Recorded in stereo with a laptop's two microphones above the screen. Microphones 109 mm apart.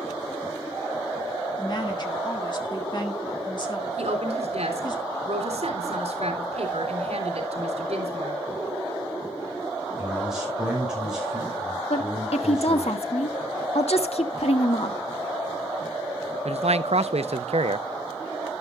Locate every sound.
1.6 s a woman speaking: 45° left (ahead or behind), 1.7 m
4.0 s a woman speaking: 80° right, 3.5 m
10.0 s a man speaking: 5° right (ahead or behind), 5.5 m
11.9 s a woman speaking: 70° left (ahead or behind), 1.3 m
16.4 s a man speaking: 70° right (ahead or behind), 0.7 m